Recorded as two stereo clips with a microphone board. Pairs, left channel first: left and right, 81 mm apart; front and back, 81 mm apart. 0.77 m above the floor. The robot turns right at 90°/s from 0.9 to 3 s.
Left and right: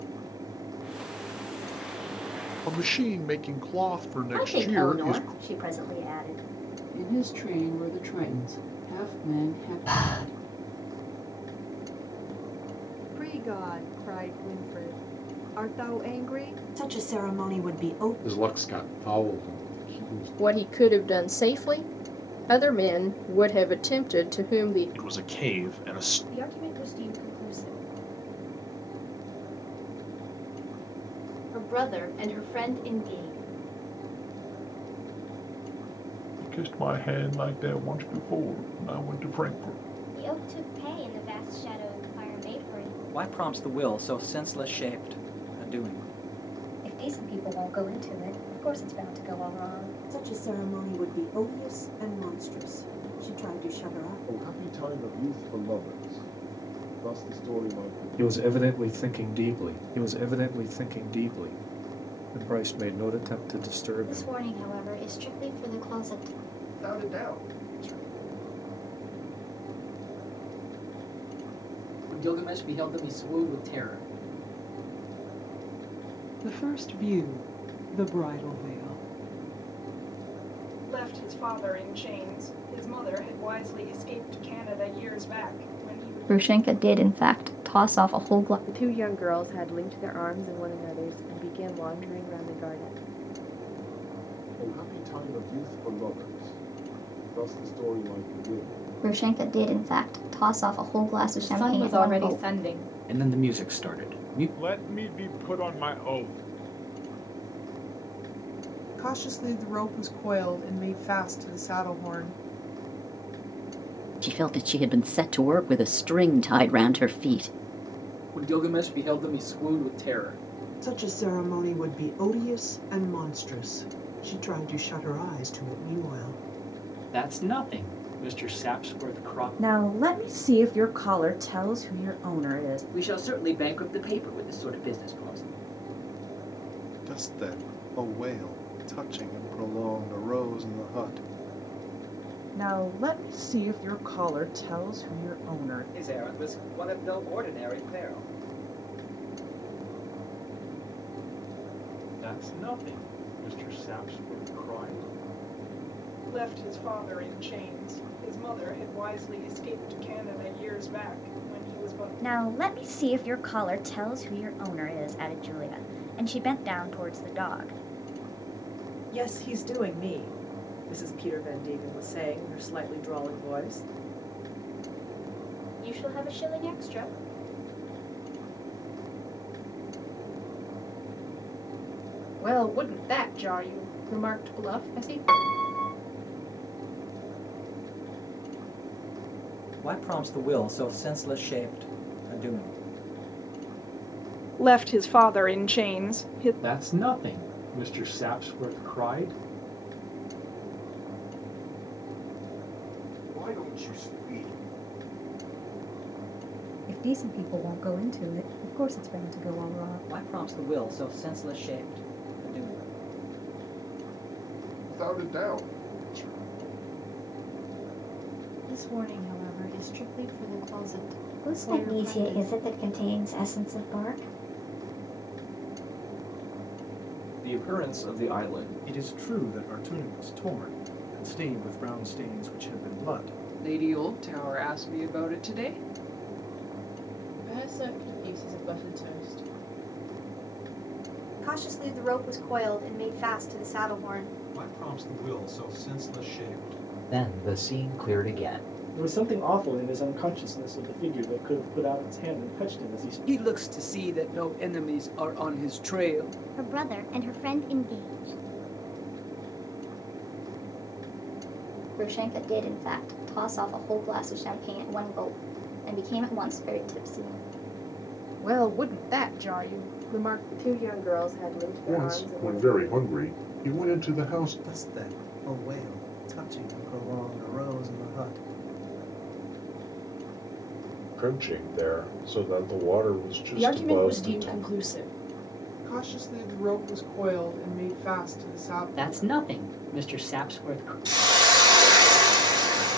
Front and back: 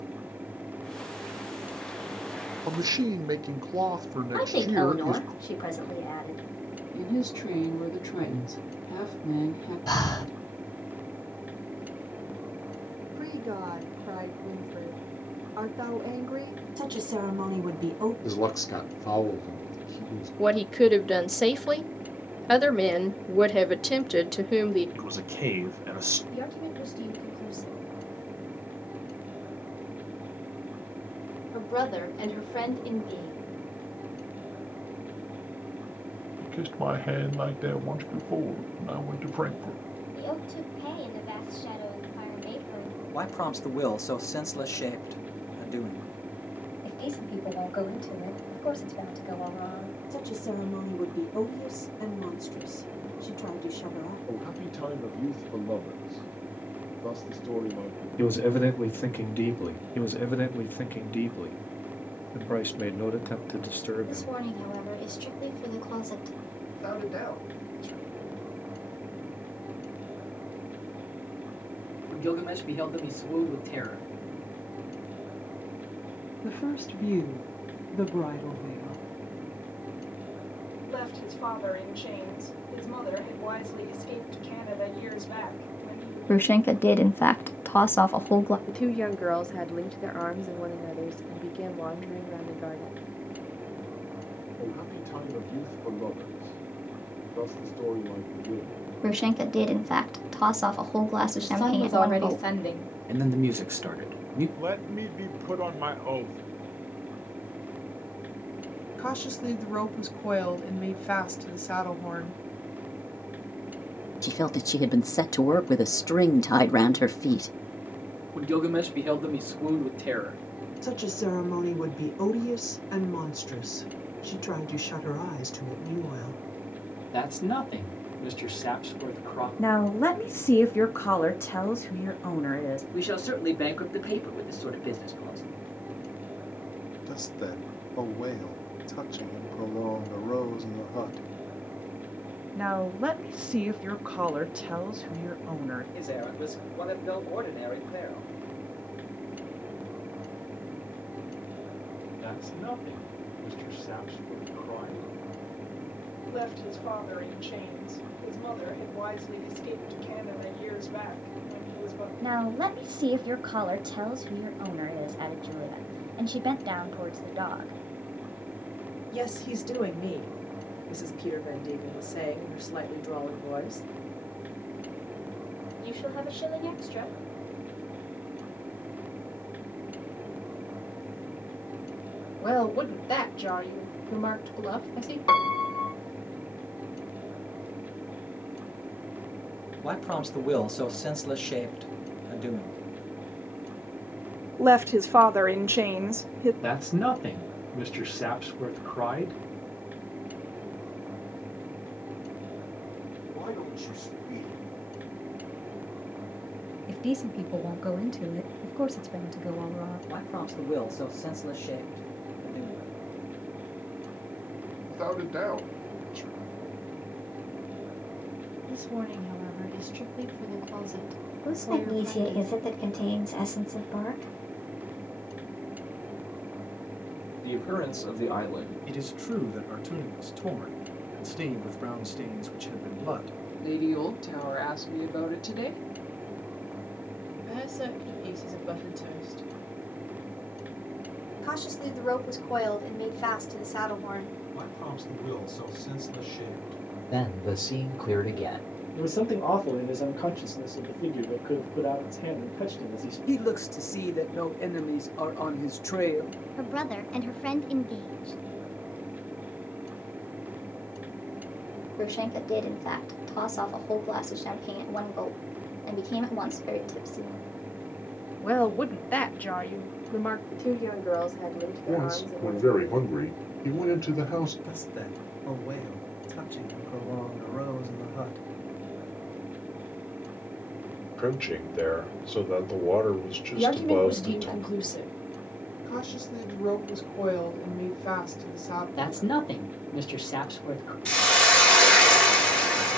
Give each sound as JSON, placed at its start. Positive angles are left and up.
{"t": 2.7, "sound": "a man speaking", "azimuth_deg": 155, "distance_m": 0.6}
{"t": 4.3, "sound": "a woman speaking", "azimuth_deg": -35, "distance_m": 1.9}
{"t": 6.9, "sound": "a woman speaking", "azimuth_deg": 35, "distance_m": 2.5}
{"t": 9.9, "sound": "breathing", "azimuth_deg": 30, "distance_m": 1.1}
{"t": 13.2, "sound": "a woman speaking", "azimuth_deg": -165, "distance_m": 0.9}
{"t": 16.8, "sound": "a woman speaking", "azimuth_deg": -170, "distance_m": 1.5}
{"t": 18.2, "sound": "a man speaking", "azimuth_deg": 25, "distance_m": 0.9}
{"t": 20.4, "sound": "a woman speaking", "azimuth_deg": 90, "distance_m": 0.6}
{"t": 24.9, "sound": "a man speaking", "azimuth_deg": 175, "distance_m": 0.9}
{"t": 26.3, "sound": "a woman speaking", "azimuth_deg": 25, "distance_m": 2.5}
{"t": 31.5, "sound": "a woman speaking", "azimuth_deg": 15, "distance_m": 2.5}
{"t": 36.4, "sound": "a man speaking", "azimuth_deg": 135, "distance_m": 0.9}
{"t": 40.1, "sound": "a woman speaking", "azimuth_deg": 15, "distance_m": 3.5}
{"t": 43.1, "sound": "a man speaking", "azimuth_deg": 25, "distance_m": 0.7}
{"t": 46.8, "sound": "a woman speaking", "azimuth_deg": 0, "distance_m": 3.5}
{"t": 50.1, "sound": "a woman speaking", "azimuth_deg": 40, "distance_m": 3.5}
{"t": 54.3, "sound": "a man speaking", "azimuth_deg": -90, "distance_m": 0.9}
{"t": 58.2, "sound": "a man speaking", "azimuth_deg": -55, "distance_m": 1.4}
{"t": 60.0, "sound": "a man speaking", "azimuth_deg": -60, "distance_m": 0.6}
{"t": 64.1, "sound": "a woman speaking", "azimuth_deg": 15, "distance_m": 3.5}
{"t": 66.7, "sound": "a man speaking", "azimuth_deg": 10, "distance_m": 4.0}
{"t": 72.1, "sound": "a man speaking", "azimuth_deg": -60, "distance_m": 2.0}
{"t": 76.4, "sound": "a woman speaking", "azimuth_deg": 20, "distance_m": 0.7}
{"t": 80.9, "sound": "a woman speaking", "azimuth_deg": -10, "distance_m": 3.0}
{"t": 86.3, "sound": "a woman speaking", "azimuth_deg": -40, "distance_m": 0.6}
{"t": 88.7, "sound": "a woman speaking", "azimuth_deg": 60, "distance_m": 0.5}
{"t": 94.6, "sound": "a man speaking", "azimuth_deg": -55, "distance_m": 1.8}
{"t": 99.0, "sound": "a woman speaking", "azimuth_deg": -100, "distance_m": 1.1}
{"t": 101.4, "sound": "a woman speaking", "azimuth_deg": -25, "distance_m": 2.0}
{"t": 103.1, "sound": "a man speaking", "azimuth_deg": -145, "distance_m": 0.9}
{"t": 104.6, "sound": "a man speaking", "azimuth_deg": 145, "distance_m": 0.5}
{"t": 109.0, "sound": "a woman speaking", "azimuth_deg": 60, "distance_m": 1.2}
{"t": 114.2, "sound": "a woman speaking", "azimuth_deg": -25, "distance_m": 0.6}
{"t": 118.3, "sound": "a man speaking", "azimuth_deg": -115, "distance_m": 1.3}
{"t": 120.8, "sound": "a woman speaking", "azimuth_deg": 40, "distance_m": 2.5}
{"t": 127.1, "sound": "a man speaking", "azimuth_deg": 10, "distance_m": 2.0}
{"t": 129.6, "sound": "a woman speaking", "azimuth_deg": -55, "distance_m": 0.8}
{"t": 132.9, "sound": "a man speaking", "azimuth_deg": 45, "distance_m": 2.0}
{"t": 137.1, "sound": "a man speaking", "azimuth_deg": -10, "distance_m": 0.9}
{"t": 142.6, "sound": "a woman speaking", "azimuth_deg": -105, "distance_m": 0.7}
{"t": 145.9, "sound": "a man speaking", "azimuth_deg": 20, "distance_m": 3.5}
{"t": 152.2, "sound": "a man speaking", "azimuth_deg": 5, "distance_m": 3.5}
{"t": 156.3, "sound": "a woman speaking", "azimuth_deg": -5, "distance_m": 3.0}
{"t": 162.2, "sound": "a woman speaking", "azimuth_deg": 180, "distance_m": 0.9}
{"t": 169.1, "sound": "a woman speaking", "azimuth_deg": 20, "distance_m": 1.6}
{"t": 175.8, "sound": "a woman speaking", "azimuth_deg": 0, "distance_m": 3.5}
{"t": 182.4, "sound": "a woman speaking", "azimuth_deg": 20, "distance_m": 3.0}
{"t": 185.3, "sound": "a piano", "azimuth_deg": 10, "distance_m": 0.8}
{"t": 189.8, "sound": "a man speaking", "azimuth_deg": 75, "distance_m": 1.1}
{"t": 194.6, "sound": "a woman speaking", "azimuth_deg": 155, "distance_m": 0.5}
{"t": 196.6, "sound": "a man speaking", "azimuth_deg": -85, "distance_m": 1.7}
{"t": 203.3, "sound": "a man speaking", "azimuth_deg": -15, "distance_m": 2.5}
{"t": 206.9, "sound": "a woman speaking", "azimuth_deg": -95, "distance_m": 1.1}
{"t": 210.1, "sound": "a man speaking", "azimuth_deg": -25, "distance_m": 0.9}
{"t": 214.9, "sound": "a man speaking", "azimuth_deg": -105, "distance_m": 1.6}
{"t": 218.7, "sound": "a woman speaking", "azimuth_deg": -125, "distance_m": 1.1}
{"t": 221.4, "sound": "a woman speaking", "azimuth_deg": 35, "distance_m": 1.3}
{"t": 227.4, "sound": "a man speaking", "azimuth_deg": 40, "distance_m": 3.0}
{"t": 228.9, "sound": "a man speaking", "azimuth_deg": 105, "distance_m": 1.1}
{"t": 233.6, "sound": "a woman speaking", "azimuth_deg": -15, "distance_m": 1.6}
{"t": 237.4, "sound": "a woman speaking", "azimuth_deg": -90, "distance_m": 2.5}
{"t": 241.4, "sound": "a woman speaking", "azimuth_deg": -30, "distance_m": 2.0}
{"t": 244.5, "sound": "a man speaking", "azimuth_deg": -10, "distance_m": 3.5}
{"t": 247.1, "sound": "a man speaking", "azimuth_deg": 15, "distance_m": 2.5}
{"t": 248.9, "sound": "a man speaking", "azimuth_deg": -25, "distance_m": 1.7}
{"t": 253.3, "sound": "a man speaking", "azimuth_deg": -15, "distance_m": 0.8}
{"t": 256.6, "sound": "a woman speaking", "azimuth_deg": -65, "distance_m": 0.5}
{"t": 262.0, "sound": "a woman speaking", "azimuth_deg": -40, "distance_m": 2.0}
{"t": 268.4, "sound": "a woman speaking", "azimuth_deg": -65, "distance_m": 0.8}
{"t": 270.5, "sound": "a woman speaking", "azimuth_deg": 35, "distance_m": 3.0}
{"t": 271.9, "sound": "a man speaking", "azimuth_deg": 40, "distance_m": 3.0}
{"t": 274.6, "sound": "a man speaking", "azimuth_deg": -60, "distance_m": 1.4}
{"t": 281.2, "sound": "a man speaking", "azimuth_deg": -80, "distance_m": 2.0}
{"t": 283.6, "sound": "a woman speaking", "azimuth_deg": 10, "distance_m": 3.5}
{"t": 285.9, "sound": "a woman speaking", "azimuth_deg": -5, "distance_m": 2.5}
{"t": 289.0, "sound": "a man speaking", "azimuth_deg": -15, "distance_m": 1.8}
{"t": 291.1, "sound": "a hiss", "azimuth_deg": -80, "distance_m": 2.0}